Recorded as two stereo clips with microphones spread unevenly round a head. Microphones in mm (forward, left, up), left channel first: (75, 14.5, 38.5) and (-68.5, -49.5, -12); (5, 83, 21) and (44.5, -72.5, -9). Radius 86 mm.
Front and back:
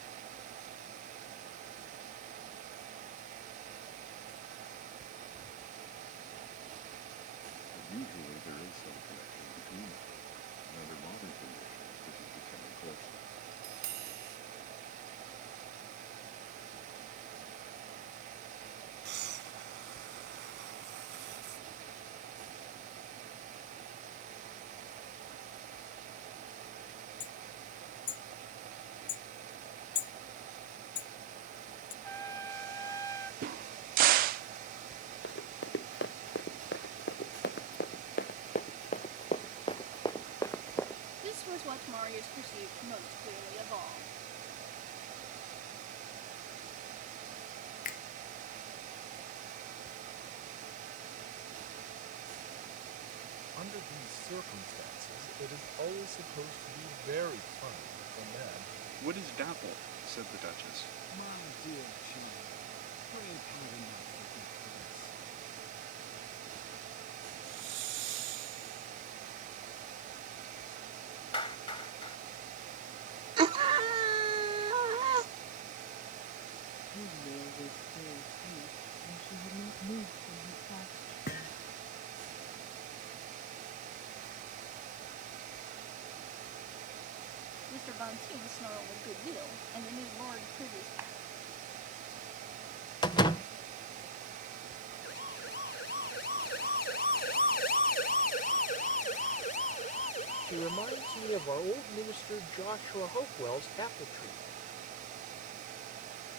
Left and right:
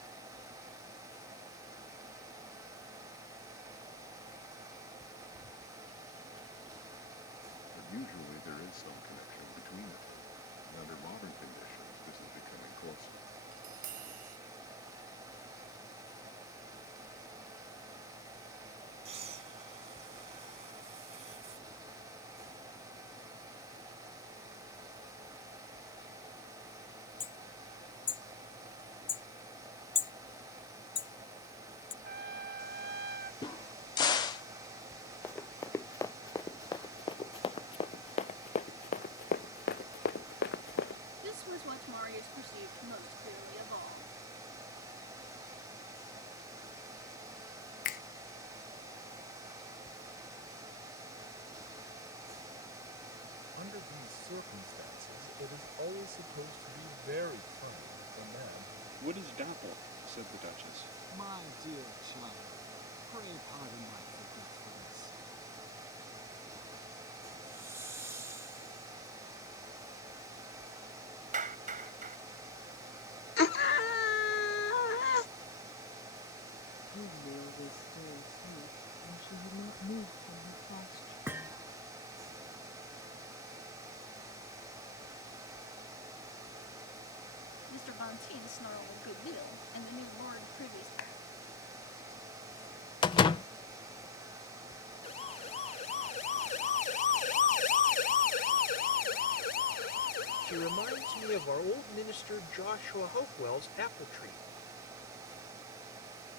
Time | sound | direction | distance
5.3 | a bird | 30° right | ?
7.7 | a man speaking | 70° left | ?
13.5 | tapping | 125° right | ?
19.1 | breathing | 135° right | ?
27.2 | hammering | 45° left | ?
32.0 | a trumpet | 45° right | ?
33.4 | a crack | 175° left | ?
35.2 | running footsteps | 30° left | ?
41.2 | a woman speaking | 100° right | ?
47.9 | a finger snap | 65° left | ?
53.6 | a man speaking | 120° right | ?
59.0 | a man speaking | 130° right | ?
61.1 | a man speaking | 10° right | ?
67.4 | a hiss | 155° right | ?
71.3 | a clap | 30° right | ?
73.4 | a scream | 140° left | ?
76.9 | a woman speaking | 75° left | ?
81.3 | a thud | 5° left | ?
87.7 | a woman speaking | 120° left | ?
91.0 | a clap | 125° left | ?
93.0 | a door slam | 65° left | ?
95.0 | a siren | 50° left | ?
100.5 | a man speaking | 85° left | ?